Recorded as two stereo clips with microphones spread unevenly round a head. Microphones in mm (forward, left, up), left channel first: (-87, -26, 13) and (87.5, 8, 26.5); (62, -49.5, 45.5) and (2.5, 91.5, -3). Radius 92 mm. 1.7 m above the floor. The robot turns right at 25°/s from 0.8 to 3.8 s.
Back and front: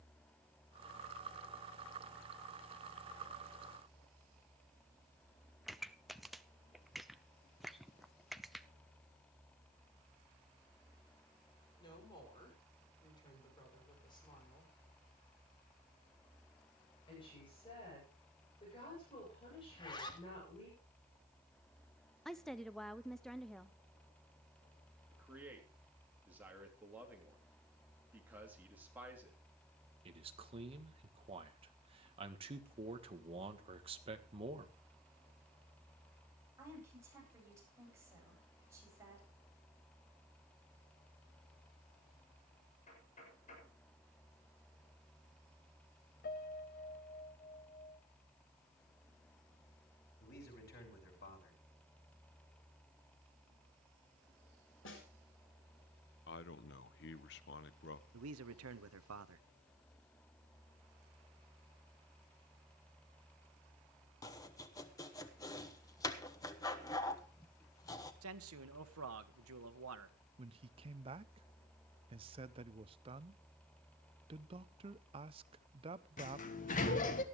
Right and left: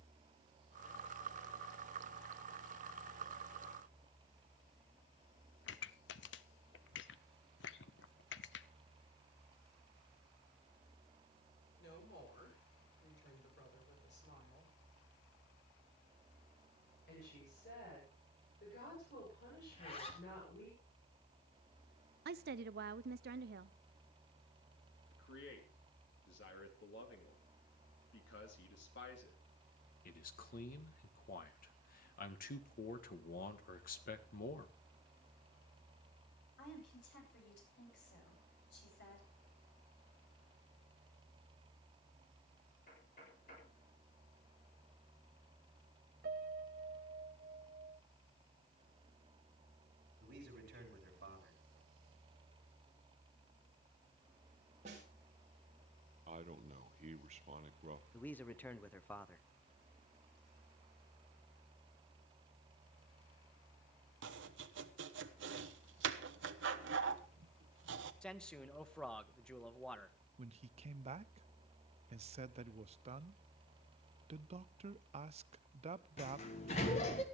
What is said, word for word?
No more, returned the brother with a smile. And she said, "The gods will punish her if not we." I studied a while with Mister Underhill. Create, desireth the loving one, because he despiseth. It is clean and quiet. I'm too poor to want or expect more. I am content for you to think so, she said. Louisa returned with her father. I don't know, he responded gruffly. Louisa returned with her father. Sensoon, O frog, the jewel of water. When he came back and said that it was done, the doctor asked Dab Dab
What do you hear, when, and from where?
5.6 s a pop: 80° right, 0.6 m
11.8 s a woman speaking: 100° right, 6.5 m
17.1 s a woman speaking: 105° right, 8.5 m
19.7 s a zipper: 105° right, 1.7 m
22.2 s a woman speaking: 100° left, 0.6 m
25.1 s a man speaking: 70° right, 3.5 m
30.1 s a man speaking: 50° right, 1.6 m
36.6 s a woman speaking: 65° right, 9.5 m
42.9 s knocking: 115° right, 7 m
46.2 s a piano: 145° left, 0.7 m
50.2 s a man speaking: 150° left, 7 m
54.9 s a snare drum: 170° left, 7 m
56.3 s a man speaking: 175° left, 0.8 m
58.1 s a man speaking: 10° left, 0.9 m
64.2 s chopping: 120° left, 1.2 m
68.2 s a man speaking: 15° left, 1.3 m
70.4 s a man speaking: 55° left, 0.6 m
76.2 s a sliding door: 120° right, 1.5 m